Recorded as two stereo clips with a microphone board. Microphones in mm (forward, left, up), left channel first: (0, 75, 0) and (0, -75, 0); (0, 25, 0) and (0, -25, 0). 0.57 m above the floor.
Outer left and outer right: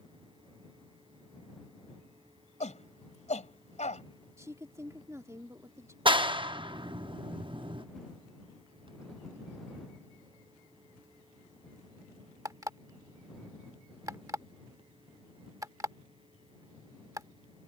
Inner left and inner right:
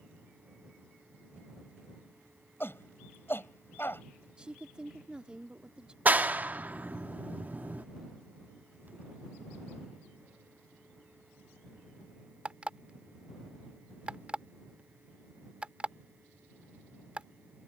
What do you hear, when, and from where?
2.6 s a shout: 50° left (ahead or behind)
4.4 s a woman speaking: 20° right (ahead or behind)
6.0 s a clap: 35° right (ahead or behind)
12.4 s an alarm clock: 25° right (ahead or behind)